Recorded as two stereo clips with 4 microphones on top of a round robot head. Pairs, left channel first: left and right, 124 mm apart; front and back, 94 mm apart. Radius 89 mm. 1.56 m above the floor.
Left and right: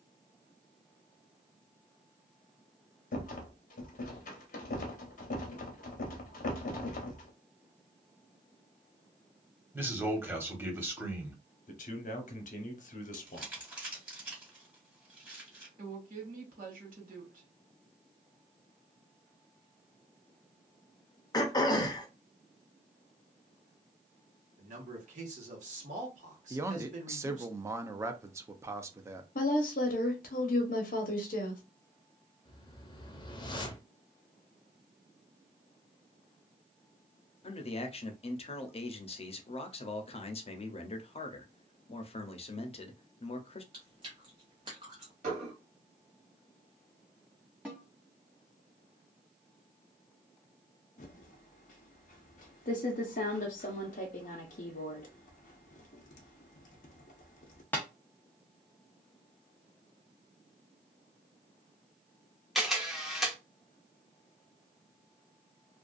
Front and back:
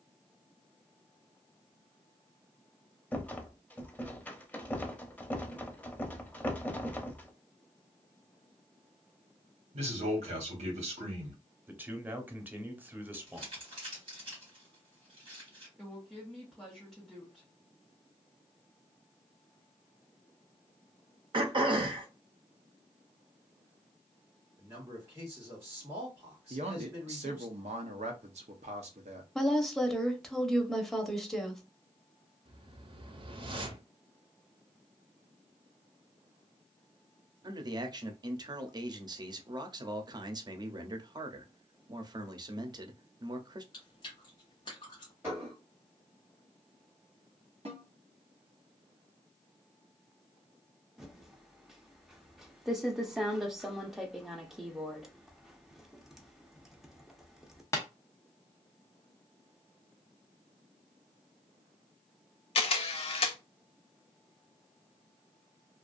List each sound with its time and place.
3.1 s a rattle: 75° left, 0.7 m
9.7 s a man speaking: 165° right, 1.2 m
11.7 s a man speaking: 105° left, 0.9 m
13.1 s crumpling: 165° right, 1.6 m
15.8 s a woman speaking: 90° right, 1.6 m
21.3 s throat clearing: 150° left, 0.7 m
24.6 s a man speaking: 105° right, 1.2 m
26.5 s a man speaking: 155° right, 0.5 m
29.4 s a woman speaking: 85° left, 0.8 m
32.5 s a whoosh: 145° left, 0.7 m
37.4 s a man speaking: 130° left, 0.7 m
43.7 s chewing: 35° right, 0.7 m
45.2 s dishes clattering: 105° right, 1.6 m
47.6 s a snare drum: 170° right, 1.3 m
51.0 s typing on a keyboard: 90° left, 0.6 m
57.7 s tapping: 20° left, 0.5 m
62.5 s a camera shutter: straight ahead, 0.7 m